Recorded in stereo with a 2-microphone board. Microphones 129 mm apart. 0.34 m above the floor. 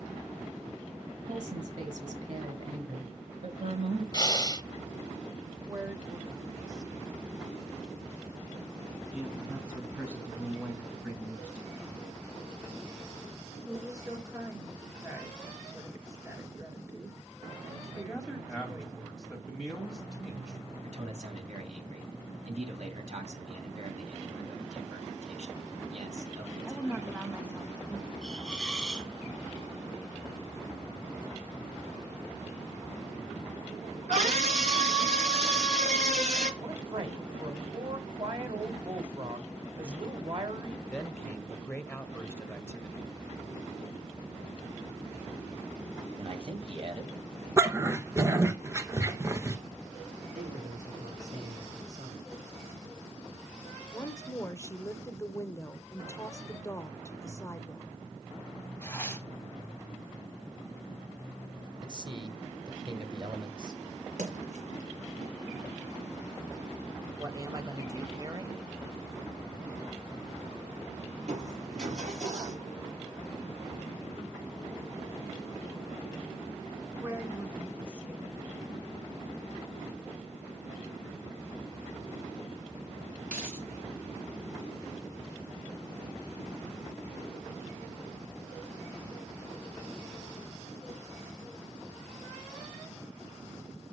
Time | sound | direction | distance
1.3 | a woman speaking | 65° right (ahead or behind) | 4 m
4.1 | breathing | 35° left (ahead or behind) | 0.7 m
5.7 | a woman speaking | 30° right (ahead or behind) | 1.2 m
9.1 | a man speaking | 15° right (ahead or behind) | 4 m
13.7 | a woman speaking | 20° right (ahead or behind) | 4.5 m
17.9 | a man speaking | centre (ahead or behind) | 2.0 m
20.8 | a man speaking | 65° right (ahead or behind) | 3 m
26.7 | a woman speaking | 15° right (ahead or behind) | 2 m
28.2 | a hiss | 5° left (ahead or behind) | 1.4 m
34.1 | a scream | 65° right (ahead or behind) | 4 m
36.6 | a woman speaking | 45° right (ahead or behind) | 1.8 m
40.9 | a man speaking | 10° left (ahead or behind) | 0.9 m
46.2 | a man speaking | 45° right (ahead or behind) | 2 m
47.6 | a dog barking | 20° right (ahead or behind) | 1.2 m
50.3 | a man speaking | 75° right (ahead or behind) | 5.5 m
53.9 | a woman speaking | 25° left (ahead or behind) | 0.9 m
58.8 | tearing paper | 20° left (ahead or behind) | 2.0 m
61.8 | a man speaking | 35° right (ahead or behind) | 1.5 m
64.2 | a splash | 65° right (ahead or behind) | 5.5 m
67.2 | a woman speaking | 30° right (ahead or behind) | 1.4 m
71.2 | crushing | 70° right (ahead or behind) | 6 m
77.0 | a woman speaking | 15° right (ahead or behind) | 3.5 m
83.2 | a dropped coin | 85° right | 2.5 m